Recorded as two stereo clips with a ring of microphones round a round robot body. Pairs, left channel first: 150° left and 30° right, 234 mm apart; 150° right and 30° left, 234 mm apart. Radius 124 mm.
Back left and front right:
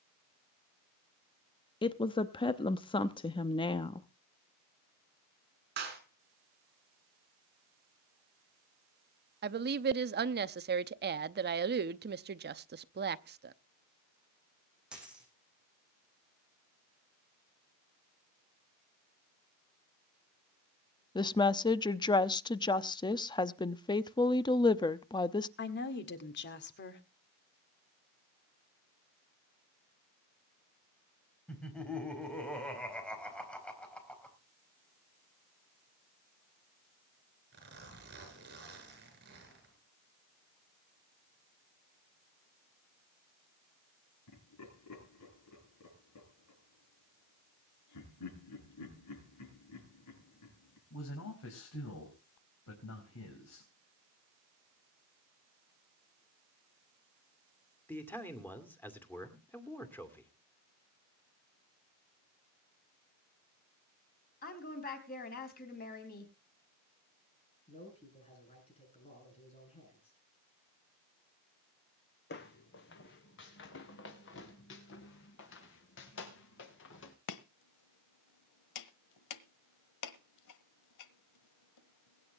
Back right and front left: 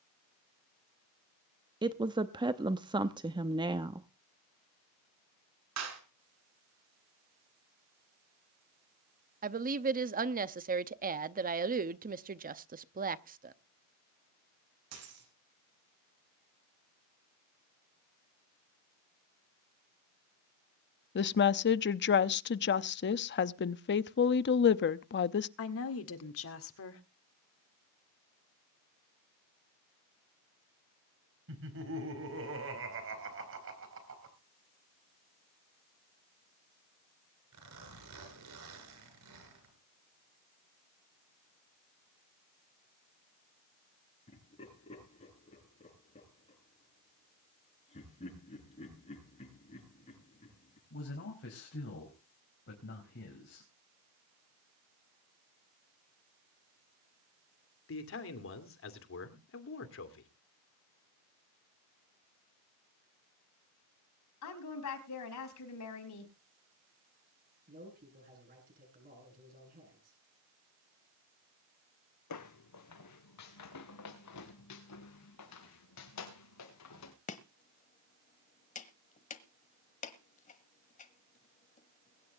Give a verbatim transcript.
It was a bedlam sum to him now. I believe it is unnecessary to add that I allude to Mister Justice Blackstone. This message addressed to Justice has been faithfully delivered by this. I know you didn't, Jasper. Was an office still, but not his. The Italian was, as it were, a war trophy. I'm going back there and ask her to marry me. No pupil has a right to take the law into his own hands.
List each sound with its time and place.
1.8 s a woman speaking: 90° left, 0.7 m
5.8 s a clap: 20° left, 5.5 m
9.4 s a woman speaking: 10° right, 0.8 m
14.9 s a dropped coin: 55° left, 6 m
21.1 s a woman speaking: 145° right, 0.7 m
25.6 s a woman speaking: 170° right, 2.0 m
31.5 s laughter: 65° left, 3.5 m
37.5 s a zipper: 20° left, 6.5 m
44.3 s laughter: 145° left, 8.5 m
50.9 s a man speaking: 170° left, 4.5 m
57.9 s a man speaking: 130° right, 2.5 m
64.4 s a woman speaking: 155° right, 4.5 m
67.7 s a man speaking: 85° left, 8 m
72.3 s footsteps: 165° right, 2 m; by 77.1 s 170° right, 5.5 m
77.3 s chopping: 150° left, 1.3 m